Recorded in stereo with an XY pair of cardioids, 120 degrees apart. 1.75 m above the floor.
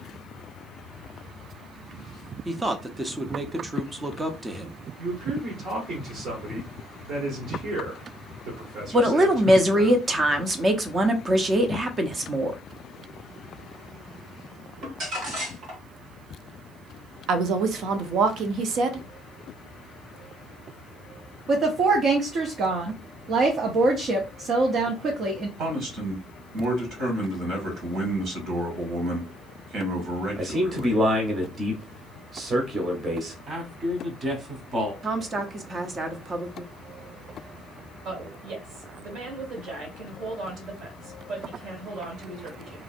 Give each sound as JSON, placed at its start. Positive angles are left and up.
{"t": 2.5, "sound": "a man speaking", "azimuth_deg": -25, "distance_m": 0.6}
{"t": 5.0, "sound": "a man speaking", "azimuth_deg": -60, "distance_m": 1.3}
{"t": 8.9, "sound": "a woman speaking", "azimuth_deg": -35, "distance_m": 0.7}
{"t": 14.8, "sound": "crumpling", "azimuth_deg": -70, "distance_m": 1.9}
{"t": 17.3, "sound": "a woman speaking", "azimuth_deg": -65, "distance_m": 0.7}
{"t": 21.5, "sound": "a woman speaking", "azimuth_deg": -60, "distance_m": 0.8}
{"t": 25.6, "sound": "a man speaking", "azimuth_deg": -65, "distance_m": 1.8}
{"t": 30.4, "sound": "a man speaking", "azimuth_deg": -35, "distance_m": 1.1}
{"t": 33.5, "sound": "a man speaking", "azimuth_deg": -40, "distance_m": 1.3}
{"t": 35.0, "sound": "a woman speaking", "azimuth_deg": -35, "distance_m": 0.7}
{"t": 38.0, "sound": "a woman speaking", "azimuth_deg": -65, "distance_m": 1.6}